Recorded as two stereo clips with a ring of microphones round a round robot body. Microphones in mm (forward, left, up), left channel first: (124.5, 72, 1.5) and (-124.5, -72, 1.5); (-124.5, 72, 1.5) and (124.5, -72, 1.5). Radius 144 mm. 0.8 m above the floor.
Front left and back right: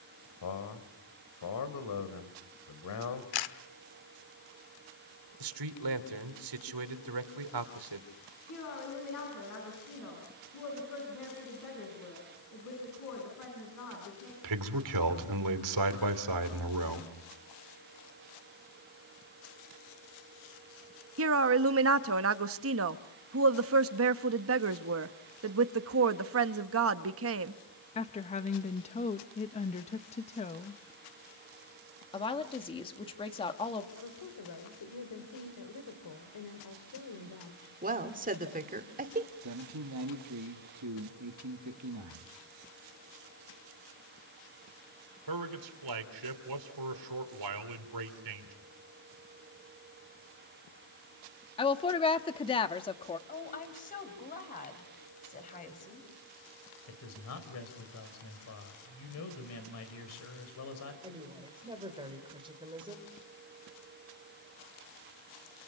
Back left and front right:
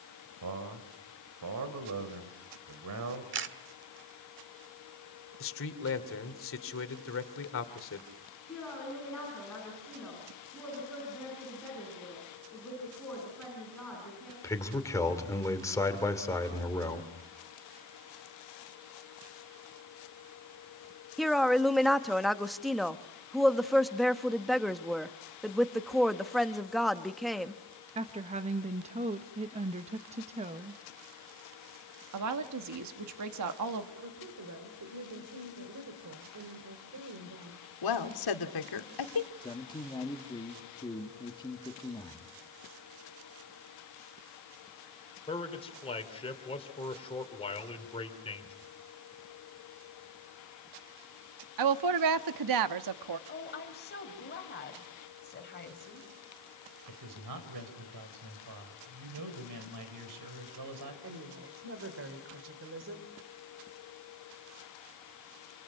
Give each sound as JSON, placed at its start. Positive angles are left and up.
{"t": 0.4, "sound": "a man speaking", "azimuth_deg": 5, "distance_m": 3.0}
{"t": 3.3, "sound": "a camera shutter", "azimuth_deg": 20, "distance_m": 1.4}
{"t": 5.4, "sound": "a man speaking", "azimuth_deg": -165, "distance_m": 2.5}
{"t": 8.5, "sound": "a woman speaking", "azimuth_deg": 60, "distance_m": 9.0}
{"t": 14.4, "sound": "a man speaking", "azimuth_deg": -130, "distance_m": 3.0}
{"t": 21.2, "sound": "a woman speaking", "azimuth_deg": -120, "distance_m": 1.0}
{"t": 27.9, "sound": "a woman speaking", "azimuth_deg": 0, "distance_m": 0.9}
{"t": 32.1, "sound": "a woman speaking", "azimuth_deg": -40, "distance_m": 1.7}
{"t": 34.0, "sound": "a woman speaking", "azimuth_deg": 10, "distance_m": 3.0}
{"t": 37.8, "sound": "a woman speaking", "azimuth_deg": 145, "distance_m": 2.0}
{"t": 39.4, "sound": "a man speaking", "azimuth_deg": -135, "distance_m": 1.7}
{"t": 45.3, "sound": "a man speaking", "azimuth_deg": -140, "distance_m": 3.0}
{"t": 51.6, "sound": "a woman speaking", "azimuth_deg": -40, "distance_m": 1.1}
{"t": 53.3, "sound": "a woman speaking", "azimuth_deg": 95, "distance_m": 4.0}
{"t": 56.9, "sound": "a man speaking", "azimuth_deg": -10, "distance_m": 4.5}
{"t": 61.0, "sound": "a woman speaking", "azimuth_deg": -75, "distance_m": 4.0}